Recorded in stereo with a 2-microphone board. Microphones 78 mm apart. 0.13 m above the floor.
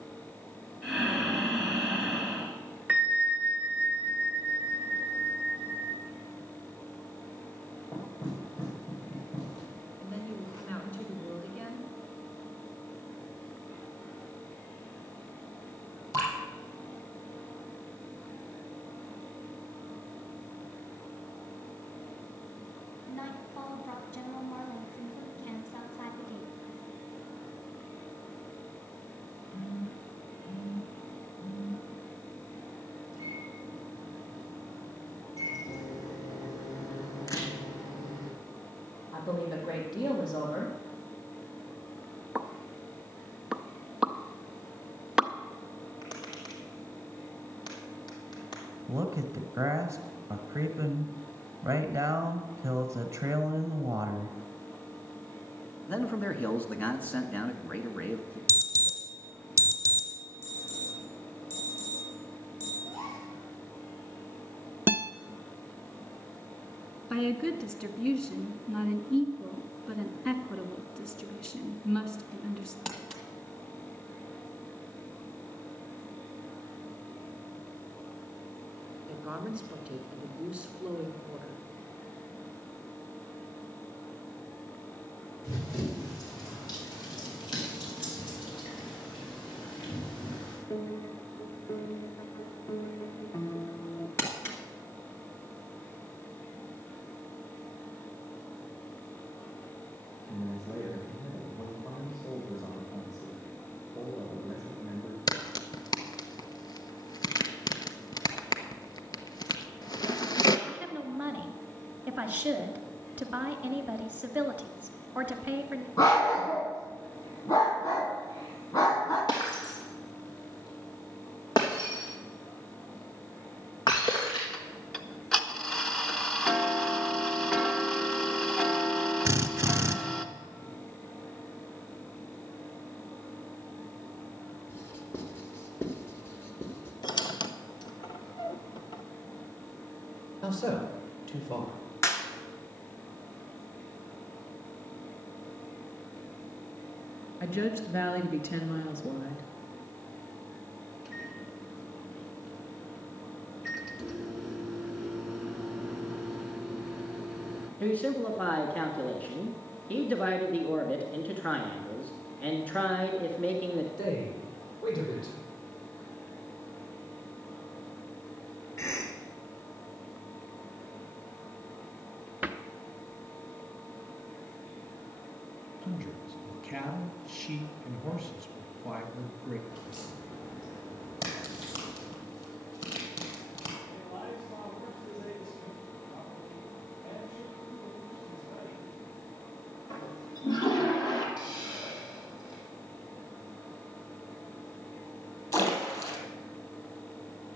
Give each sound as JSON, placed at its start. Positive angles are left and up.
{"t": 0.8, "sound": "breathing", "side_deg": 5, "distance_m": 2.0}
{"t": 2.9, "sound": "a bell", "side_deg": -15, "distance_m": 0.6}
{"t": 7.9, "sound": "knocking", "side_deg": 65, "distance_m": 6.0}
{"t": 10.0, "sound": "a woman speaking", "side_deg": 25, "distance_m": 1.6}
{"t": 16.1, "sound": "dripping", "side_deg": 50, "distance_m": 4.5}
{"t": 23.1, "sound": "a woman speaking", "side_deg": 35, "distance_m": 2.0}
{"t": 29.5, "sound": "a phone buzzing", "side_deg": 65, "distance_m": 4.0}
{"t": 33.1, "sound": "a microwave", "side_deg": 45, "distance_m": 6.5}
{"t": 37.3, "sound": "a camera shutter", "side_deg": 45, "distance_m": 3.5}
{"t": 39.1, "sound": "a woman speaking", "side_deg": 70, "distance_m": 4.5}
{"t": 42.4, "sound": "a pop", "side_deg": -10, "distance_m": 0.6}
{"t": 46.0, "sound": "tapping", "side_deg": 65, "distance_m": 2.5}
{"t": 48.9, "sound": "a man speaking", "side_deg": -35, "distance_m": 1.4}
{"t": 55.9, "sound": "a man speaking", "side_deg": 25, "distance_m": 1.1}
{"t": 58.5, "sound": "an alarm", "side_deg": -35, "distance_m": 1.2}
{"t": 60.4, "sound": "an alarm", "side_deg": 35, "distance_m": 5.0}
{"t": 62.8, "sound": "a gasp", "side_deg": 65, "distance_m": 7.0}
{"t": 64.9, "sound": "a guitar", "side_deg": -25, "distance_m": 0.5}
{"t": 67.1, "sound": "a woman speaking", "side_deg": 10, "distance_m": 1.3}
{"t": 72.8, "sound": "crumpling", "side_deg": 10, "distance_m": 1.7}
{"t": 79.1, "sound": "a woman speaking", "side_deg": -15, "distance_m": 1.2}
{"t": 85.4, "sound": "running footsteps", "side_deg": 50, "distance_m": 7.5}
{"t": 90.7, "sound": "a piano", "side_deg": 45, "distance_m": 1.0}
{"t": 94.2, "sound": "crumpling", "side_deg": 35, "distance_m": 2.0}
{"t": 100.2, "sound": "a man speaking", "side_deg": 35, "distance_m": 3.5}
{"t": 105.3, "sound": "a crack", "side_deg": 60, "distance_m": 0.8}
{"t": 110.7, "sound": "a woman speaking", "side_deg": -20, "distance_m": 1.3}
{"t": 116.0, "sound": "a dog barking", "side_deg": 50, "distance_m": 5.5}
{"t": 119.3, "sound": "breaking glass", "side_deg": 65, "distance_m": 3.5}
{"t": 124.5, "sound": "ticking", "side_deg": 5, "distance_m": 0.8}
{"t": 129.2, "sound": "a drill", "side_deg": -35, "distance_m": 0.8}
{"t": 134.7, "sound": "writing", "side_deg": 30, "distance_m": 1.6}
{"t": 137.0, "sound": "a squeak", "side_deg": 70, "distance_m": 0.6}
{"t": 140.4, "sound": "a man speaking", "side_deg": 50, "distance_m": 3.0}
{"t": 142.0, "sound": "a clap", "side_deg": 40, "distance_m": 1.3}
{"t": 147.4, "sound": "a woman speaking", "side_deg": 35, "distance_m": 1.6}
{"t": 151.1, "sound": "a microwave", "side_deg": -10, "distance_m": 1.1}
{"t": 157.8, "sound": "a man speaking", "side_deg": 20, "distance_m": 1.5}
{"t": 164.0, "sound": "a man speaking", "side_deg": 65, "distance_m": 5.5}
{"t": 168.8, "sound": "a cough", "side_deg": 40, "distance_m": 1.6}
{"t": 172.4, "sound": "a cupboard door", "side_deg": -20, "distance_m": 0.7}
{"t": 175.8, "sound": "a man speaking", "side_deg": 5, "distance_m": 1.9}
{"t": 179.7, "sound": "a crack", "side_deg": 75, "distance_m": 5.5}
{"t": 181.2, "sound": "a crack", "side_deg": 50, "distance_m": 3.5}
{"t": 183.8, "sound": "a man speaking", "side_deg": 80, "distance_m": 6.5}
{"t": 189.9, "sound": "a toilet flushing", "side_deg": 60, "distance_m": 2.5}
{"t": 191.4, "sound": "a hiss", "side_deg": 60, "distance_m": 5.0}
{"t": 195.5, "sound": "a splash", "side_deg": 45, "distance_m": 3.0}